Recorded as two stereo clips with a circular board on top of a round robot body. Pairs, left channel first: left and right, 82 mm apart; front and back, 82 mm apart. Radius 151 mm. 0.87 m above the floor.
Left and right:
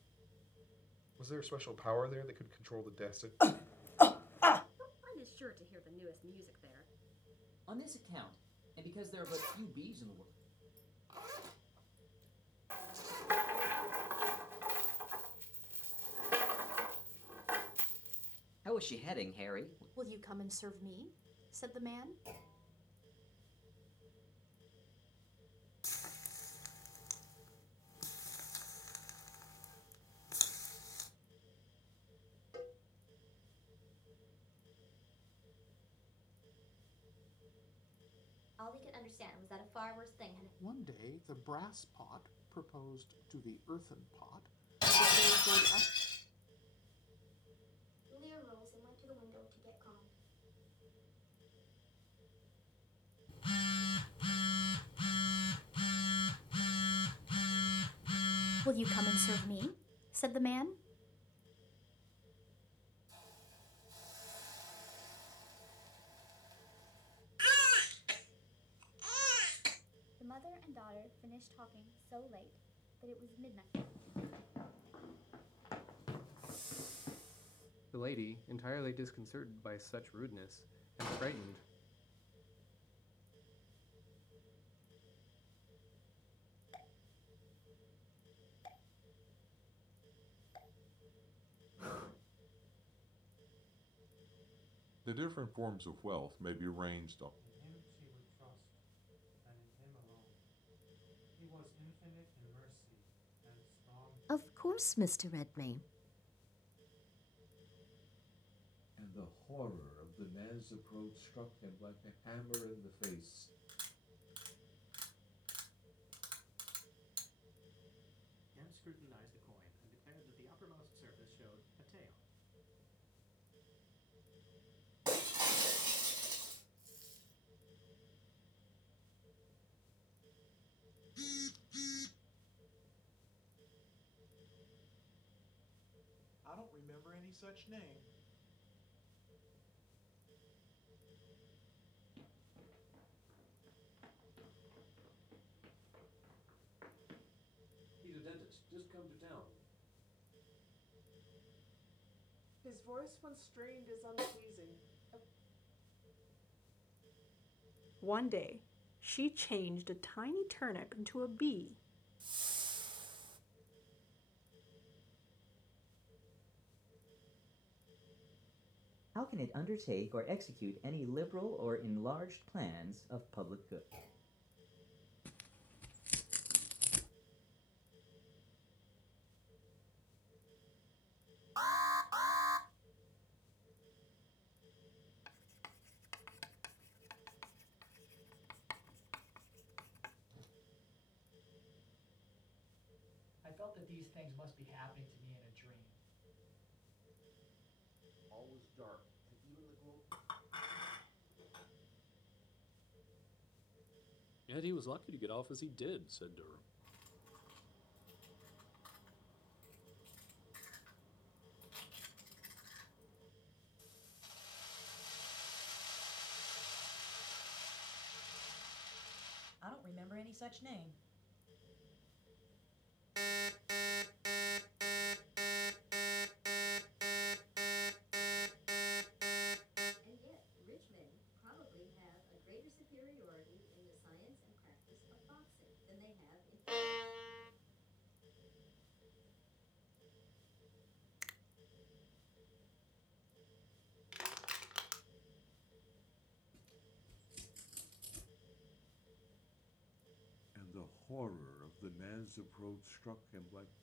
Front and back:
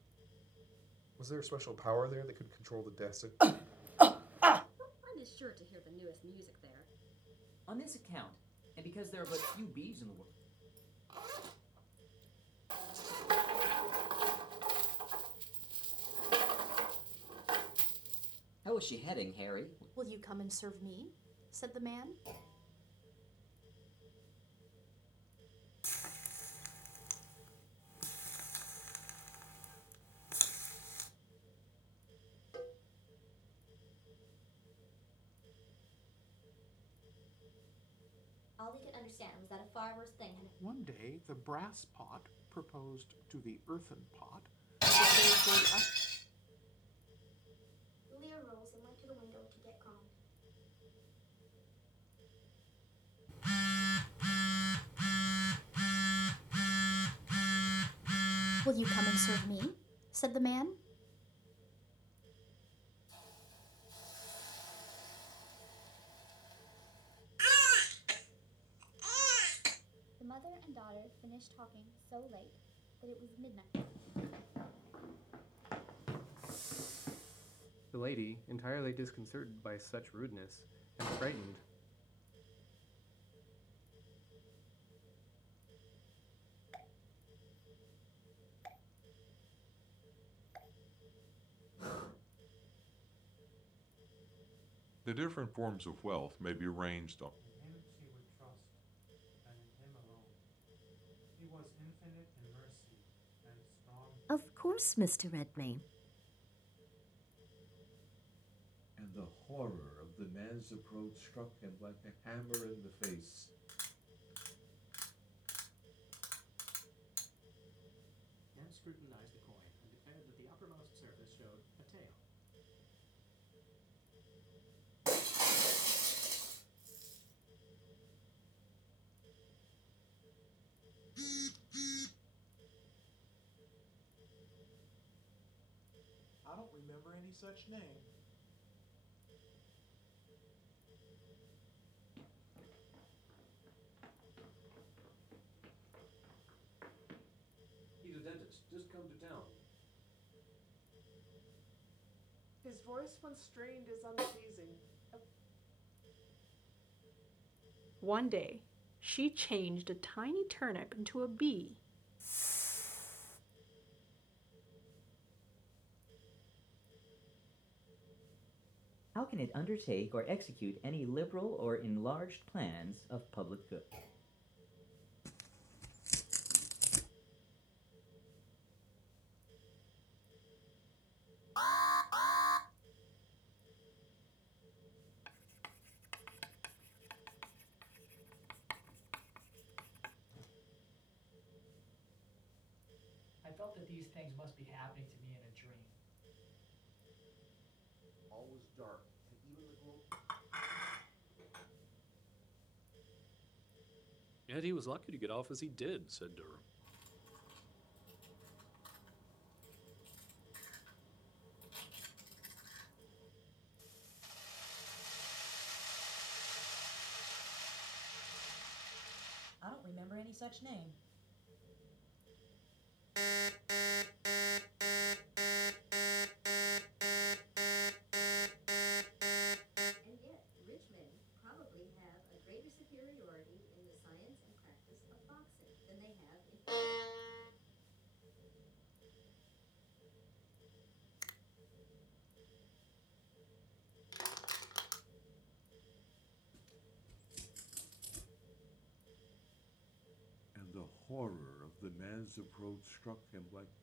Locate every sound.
1.2 s a man speaking: 160° right, 1.1 m
3.4 s a shout: 130° left, 1.0 m
4.8 s a woman speaking: 150° right, 1.6 m
7.7 s a man speaking: 65° right, 1.6 m
9.2 s a zipper: 140° right, 0.6 m
12.7 s a rattle: 155° right, 0.6 m
18.6 s a man speaking: 15° left, 1.0 m
20.0 s a woman speaking: 135° right, 1.1 m
22.2 s a clunk: 25° right, 3 m
25.8 s frying: 50° left, 1.4 m
32.5 s a cowbell: 45° right, 3 m
38.6 s a woman speaking: 10° right, 3.5 m
40.6 s a woman speaking: 70° left, 0.7 m
44.8 s breaking glass: 50° left, 4 m
48.1 s a woman speaking: 125° right, 6.5 m
53.3 s a phone buzzing: 70° left, 1.7 m
58.6 s a woman speaking: 30° left, 1.0 m
63.1 s a hiss: 45° right, 2 m
67.4 s a baby crying: 125° right, 0.8 m
70.2 s a woman speaking: 150° right, 1.1 m
73.7 s running footsteps: 10° left, 1.9 m; by 77.2 s 50° left, 3 m
76.4 s a whoosh: 90° right, 5 m
77.9 s a man speaking: 45° left, 0.6 m
81.0 s a gunshot: straight ahead, 4.5 m
86.7 s a pop: 75° left, 1.7 m
91.8 s breathing: 15° right, 3 m
95.0 s a man speaking: 100° right, 0.8 m
97.4 s a man speaking: 100° right, 6 m
104.3 s a woman speaking: 50° left, 0.5 m
109.0 s a man speaking: 60° left, 1.7 m
112.5 s cutlery clinking: 65° right, 1.5 m
118.5 s a man speaking: 135° right, 2 m
125.0 s breaking glass: 125° right, 4.5 m
126.8 s a dropped coin: 135° right, 3.5 m
131.2 s a phone buzzing: 45° left, 0.8 m
136.4 s a man speaking: 5° right, 3 m
142.2 s running footsteps: 85° right, 5.5 m; by 147.3 s 110° right, 6 m
148.0 s a man speaking: 95° right, 4 m
152.6 s a woman speaking: 100° right, 2.5 m
154.2 s a snare drum: 70° right, 4 m
158.0 s a woman speaking: 125° left, 0.8 m
162.2 s a whoosh: 65° right, 0.5 m
169.2 s a man speaking: 55° right, 0.9 m
173.9 s a clunk: 105° right, 5.5 m
175.2 s tearing paper: 30° left, 0.9 m
181.6 s an alarm: 40° right, 1.0 m
185.3 s writing: 50° left, 0.8 m
190.3 s a whoosh: 55° right, 0.9 m
193.4 s a man speaking: 95° right, 7 m
198.3 s a man speaking: 135° right, 5 m
200.1 s a clink: 60° left, 2.5 m
204.5 s a man speaking: 90° left, 0.5 m
206.8 s cutlery clinking: 15° left, 3 m
213.8 s keys jangling: 45° left, 3.5 m
219.6 s a man speaking: 140° right, 1.6 m
223.2 s an alarm clock: 135° right, 1.2 m
230.0 s a woman speaking: 130° right, 4.5 m
236.7 s a violin: 15° right, 1.5 m
241.2 s a finger snap: 5° right, 0.8 m
244.1 s crushing: 15° right, 1.4 m
246.5 s tearing paper: 100° right, 6 m
250.6 s a man speaking: 45° left, 0.8 m